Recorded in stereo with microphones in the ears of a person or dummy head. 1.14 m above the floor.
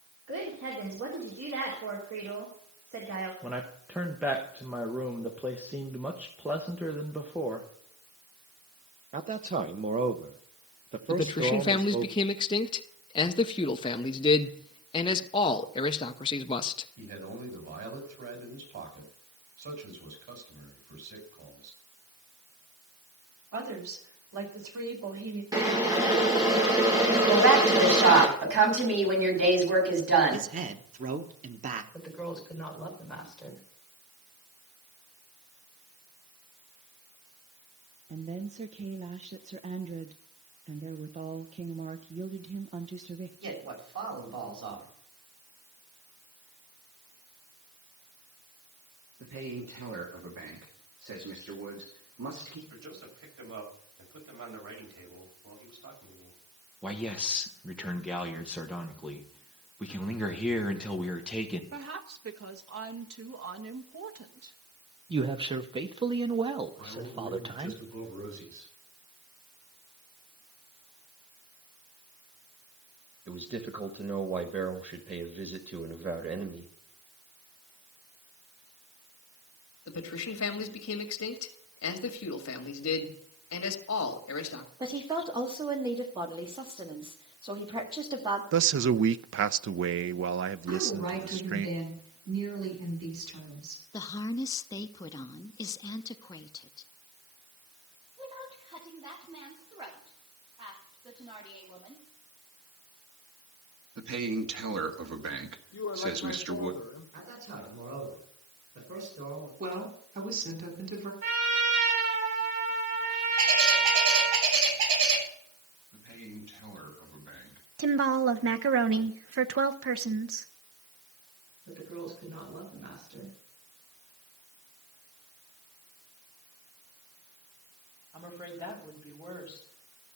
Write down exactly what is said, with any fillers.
Good heavens, what did you do that for, Friedel? Said Giles. When I turned back to my room, the place seemed much pleasanter than before. At that time, moreover, the first the patrician families hope- became extinct, as the feudal families did, and as all aristocracies must. He had only the violet thread in his pocket, such as was customary for sick calls. Others, like the three Bohemian... Go back to the shop, but come to me when your day's work is done. His head, throat, and back. But the girls could not love the master. And then Sir Kay lashed at Sir Andred, and therewithal King Mark yielded him unto Sir Rick. Yet what foul balls are? The paying teller of a bank, says Mister Woods, must keep... Sir Joseph picked them up and put them on the writing table while he was talking to me. Why, yes, returned Galliard sardonically. We can linger here until we are taken. Perhaps because I'm too unimportant. You have served faithfully and well, well said Father Time. Just above Rosie's. It was difficult to know why Beryl should pay a visit to an avowed enemy. The patrician families became extinct, as the feudal families did, and as all aristocracies. But he felt also in need of bodily sustenance, so he purchased a bag. Thus has a week passed away while I have listened to the strain. Nearly in these terms. The harness they put on is antiquated. Without cutting that man's throat, asked the Thénardier woman. The paying teller of a bank, says Mister Wood. At that time, moreover, the first door... Well, I was sent up into... Ver- the paying teller of a bank. Timbal of macaroni for twelve persons. But the girls could not love the master. I'm afraid that would be worse.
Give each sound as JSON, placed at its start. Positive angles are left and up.
{"t": 0.3, "sound": "a woman speaking", "side_deg": -85, "distance_m": 3.0}
{"t": 3.4, "sound": "a man speaking", "side_deg": -5, "distance_m": 1.1}
{"t": 9.1, "sound": "a man speaking", "side_deg": -35, "distance_m": 1.0}
{"t": 11.1, "sound": "a man speaking", "side_deg": 25, "distance_m": 0.6}
{"t": 17.0, "sound": "a man speaking", "side_deg": -60, "distance_m": 4.5}
{"t": 23.5, "sound": "a woman speaking", "side_deg": -85, "distance_m": 4.0}
{"t": 25.5, "sound": "boiling", "side_deg": -10, "distance_m": 1.7}
{"t": 27.3, "sound": "a woman speaking", "side_deg": -75, "distance_m": 6.0}
{"t": 30.3, "sound": "a man speaking", "side_deg": -40, "distance_m": 1.2}
{"t": 31.9, "sound": "a woman speaking", "side_deg": 5, "distance_m": 4.0}
{"t": 38.1, "sound": "a woman speaking", "side_deg": -30, "distance_m": 0.6}
{"t": 43.4, "sound": "a man speaking", "side_deg": -75, "distance_m": 5.5}
{"t": 49.2, "sound": "a man speaking", "side_deg": -65, "distance_m": 2.0}
{"t": 52.7, "sound": "a man speaking", "side_deg": -80, "distance_m": 4.5}
{"t": 56.8, "sound": "a man speaking", "side_deg": 0, "distance_m": 1.4}
{"t": 61.7, "sound": "a woman speaking", "side_deg": -70, "distance_m": 1.4}
{"t": 65.1, "sound": "a man speaking", "side_deg": -25, "distance_m": 0.8}
{"t": 66.8, "sound": "a man speaking", "side_deg": -75, "distance_m": 9.5}
{"t": 73.3, "sound": "a man speaking", "side_deg": -30, "distance_m": 1.3}
{"t": 79.9, "sound": "a man speaking", "side_deg": 80, "distance_m": 1.8}
{"t": 84.8, "sound": "a woman speaking", "side_deg": -20, "distance_m": 1.9}
{"t": 88.5, "sound": "a man speaking", "side_deg": -60, "distance_m": 0.5}
{"t": 90.7, "sound": "a woman speaking", "side_deg": -90, "distance_m": 8.0}
{"t": 93.9, "sound": "a woman speaking", "side_deg": 15, "distance_m": 0.5}
{"t": 98.2, "sound": "a woman speaking", "side_deg": -20, "distance_m": 2.5}
{"t": 104.0, "sound": "a man speaking", "side_deg": -80, "distance_m": 1.6}
{"t": 105.7, "sound": "a man speaking", "side_deg": 80, "distance_m": 1.4}
{"t": 107.1, "sound": "a man speaking", "side_deg": -60, "distance_m": 6.0}
{"t": 109.6, "sound": "a woman speaking", "side_deg": -55, "distance_m": 3.5}
{"t": 111.2, "sound": "a trumpet", "side_deg": -60, "distance_m": 4.5}
{"t": 113.4, "sound": "a bird", "side_deg": -75, "distance_m": 6.5}
{"t": 115.9, "sound": "a man speaking", "side_deg": -55, "distance_m": 5.0}
{"t": 117.8, "sound": "a woman speaking", "side_deg": -60, "distance_m": 0.8}
{"t": 121.7, "sound": "a woman speaking", "side_deg": -60, "distance_m": 9.0}
{"t": 128.1, "sound": "a woman speaking", "side_deg": -15, "distance_m": 4.0}